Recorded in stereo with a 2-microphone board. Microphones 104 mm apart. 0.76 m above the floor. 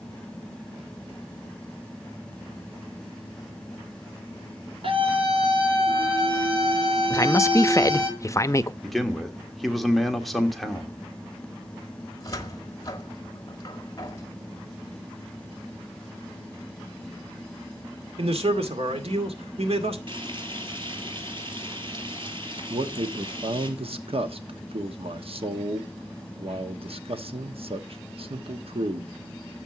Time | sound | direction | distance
4.8 | a scream | 55° right (ahead or behind) | 3 m
7.1 | a man speaking | 30° left (ahead or behind) | 0.6 m
8.8 | a man speaking | centre (ahead or behind) | 1.6 m
12.1 | a cupboard door | 35° left (ahead or behind) | 1.7 m
18.2 | a man speaking | 65° right (ahead or behind) | 2.0 m
20.1 | frying | 50° right (ahead or behind) | 3 m
22.7 | a man speaking | 60° right (ahead or behind) | 1.2 m